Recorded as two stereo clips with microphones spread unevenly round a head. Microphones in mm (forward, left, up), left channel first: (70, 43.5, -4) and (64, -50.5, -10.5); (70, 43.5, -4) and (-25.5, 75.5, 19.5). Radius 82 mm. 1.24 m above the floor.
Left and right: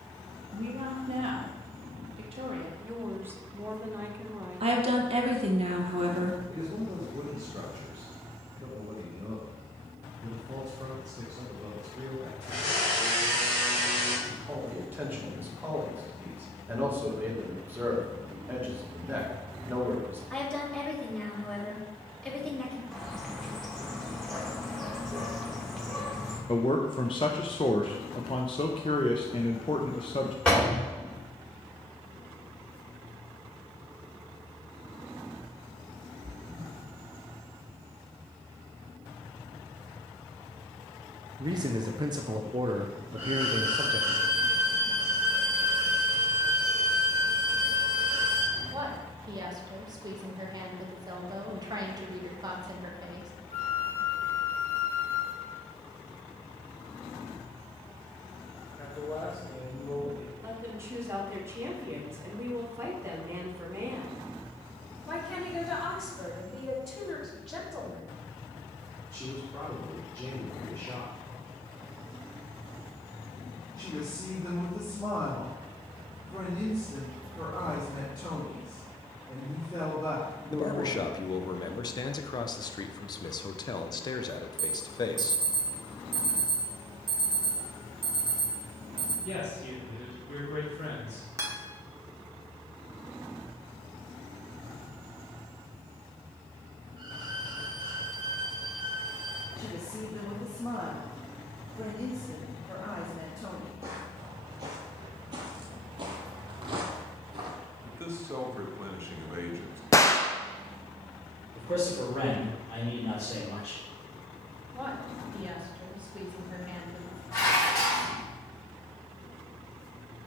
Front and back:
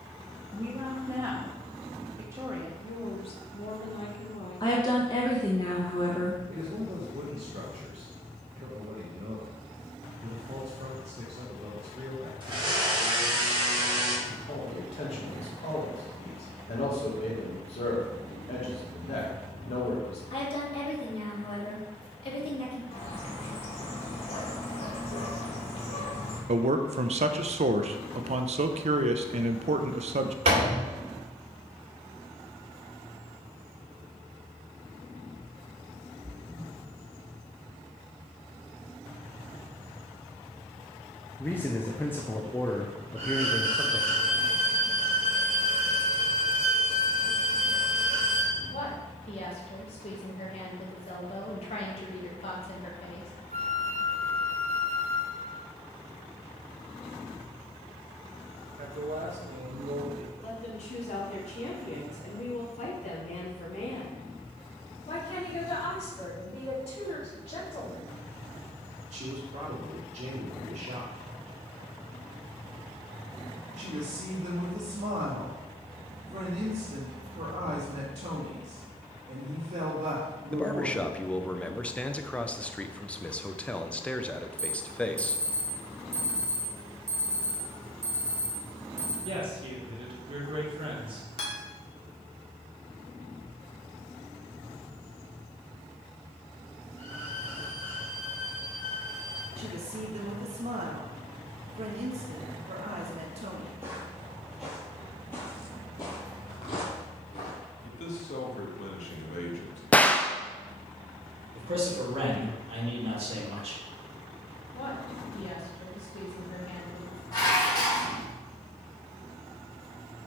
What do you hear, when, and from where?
0.5 s a woman speaking: 125° right, 1.1 m
2.8 s a woman speaking: 30° right, 1.2 m
4.6 s a woman speaking: 80° right, 1.0 m
6.5 s a man speaking: 155° right, 1.0 m
12.4 s a blender: 120° left, 3 m
14.2 s a man speaking: 25° right, 1.6 m
20.3 s a woman speaking: 5° left, 3 m
22.9 s a bird: straight ahead, 2.5 m
26.5 s a man speaking: 150° left, 0.6 m
30.4 s a door slam: 170° left, 2.5 m
36.2 s a splash: 165° left, 3 m
41.4 s a man speaking: 75° right, 0.6 m
43.1 s a violin: 175° right, 1.5 m
48.7 s a woman speaking: 50° right, 1.5 m
53.5 s a flute: 140° left, 1.1 m
58.8 s a man speaking: 160° left, 1.2 m
60.4 s a woman speaking: 30° right, 1.8 m
65.1 s a woman speaking: 10° left, 3 m
69.0 s a man speaking: 160° left, 2.5 m
73.8 s a woman speaking: 160° left, 2.5 m
80.5 s a man speaking: 45° left, 0.7 m
84.6 s an alarm: 125° right, 0.9 m
89.2 s a man speaking: 125° left, 1.6 m
91.4 s a guitar: 40° right, 1.6 m
97.0 s a violin: 95° right, 1.1 m
99.6 s a woman speaking: 155° left, 1.1 m
103.8 s footsteps: 155° right, 1.6 m; by 107.6 s 65° right, 2.5 m
107.8 s a man speaking: 30° right, 1.2 m
109.9 s a gunshot: 35° left, 0.6 m
111.5 s a man speaking: 140° left, 2 m
114.7 s a woman speaking: 20° right, 2 m
117.3 s dishes clattering: 35° left, 3.5 m